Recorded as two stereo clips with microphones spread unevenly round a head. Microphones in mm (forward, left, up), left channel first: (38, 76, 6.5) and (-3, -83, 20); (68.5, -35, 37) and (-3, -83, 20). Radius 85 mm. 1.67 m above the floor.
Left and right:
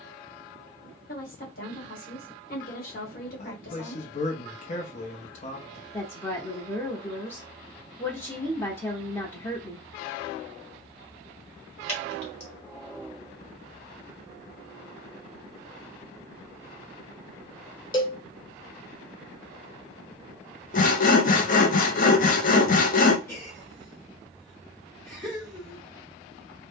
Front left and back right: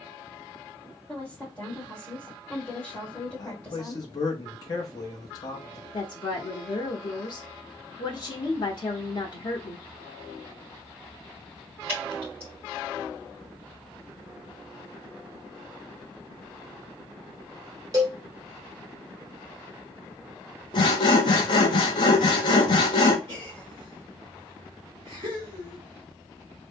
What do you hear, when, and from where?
1.1 s a woman speaking: 115° left, 1.3 m
3.4 s a man speaking: 35° left, 0.8 m
5.9 s a woman speaking: 5° left, 0.9 m
11.9 s dripping: 135° left, 1.6 m
17.9 s a cowbell: 140° left, 0.6 m
20.7 s sawing: 40° left, 0.6 m
23.3 s a gasp: 155° left, 1.6 m